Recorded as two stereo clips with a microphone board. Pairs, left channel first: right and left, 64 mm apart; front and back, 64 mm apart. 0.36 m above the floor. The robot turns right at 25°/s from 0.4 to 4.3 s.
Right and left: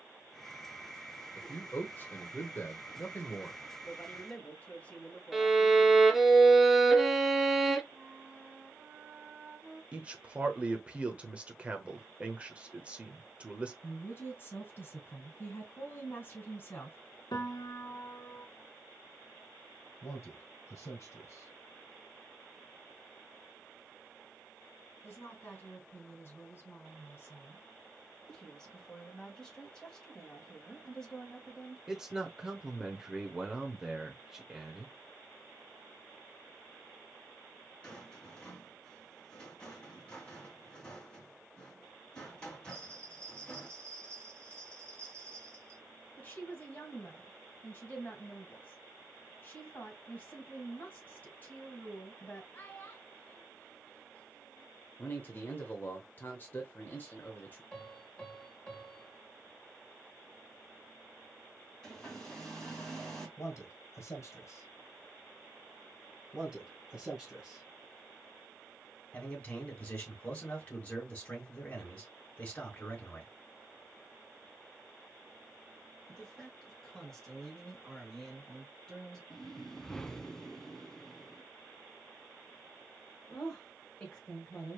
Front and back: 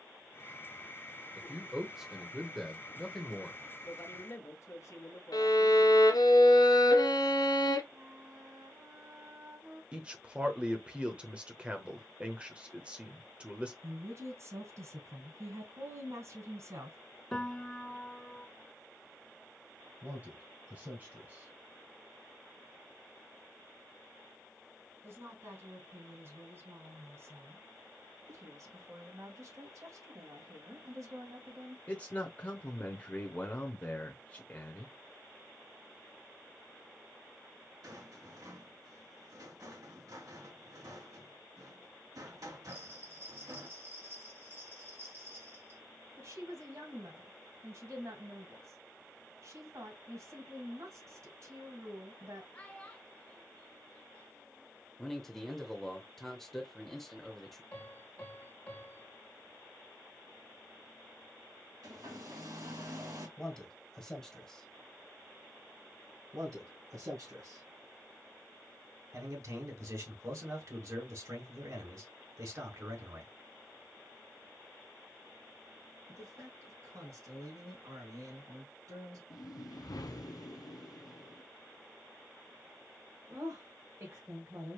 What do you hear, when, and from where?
1.4 s a man speaking: 120° right, 1.1 m; by 3.6 s 65° right, 1.1 m
3.8 s a man speaking: 40° right, 1.4 m; by 6.0 s 25° right, 1.4 m
5.3 s a violin: 5° left, 0.9 m
7.9 s a flute: 150° left, 2.5 m
9.9 s a man speaking: 130° left, 1.0 m
13.8 s a woman speaking: 145° right, 3 m
17.3 s a piano: 80° right, 0.7 m
20.0 s a man speaking: 130° right, 2.0 m
25.0 s a woman speaking: 145° right, 3 m
28.3 s a woman speaking: 165° right, 2.5 m
31.9 s a man speaking: 25° left, 0.8 m
37.8 s a rattle: 165° right, 2.5 m
42.7 s a bell: 150° right, 1.6 m
46.2 s a woman speaking: 145° right, 3 m
52.5 s a child speaking: 50° right, 0.9 m
55.0 s a man speaking: 80° right, 0.9 m
57.7 s a piano: 30° right, 1.6 m
61.8 s a hair dryer: 170° right, 2 m
63.4 s a man speaking: 80° right, 1.7 m
66.3 s a man speaking: 165° left, 2.5 m
69.1 s a man speaking: 155° right, 3 m
76.1 s a man speaking: 170° right, 2.5 m
79.3 s a whoosh: 10° right, 0.5 m
83.3 s a woman speaking: 160° right, 1.8 m